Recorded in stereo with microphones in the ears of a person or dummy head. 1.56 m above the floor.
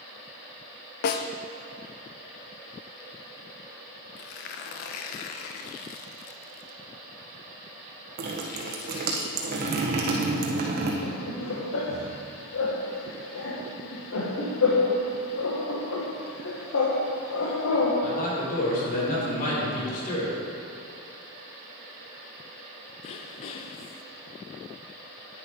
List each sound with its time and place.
1.0 s a snare drum: 45° left (ahead or behind), 0.6 m
4.2 s tearing paper: 45° left (ahead or behind), 0.6 m
8.2 s dripping: 50° right (ahead or behind), 1.3 m
11.0 s laughter: 85° left, 1.8 m
18.0 s a man speaking: 50° left (ahead or behind), 4.5 m
23.0 s throat clearing: 35° left (ahead or behind), 0.7 m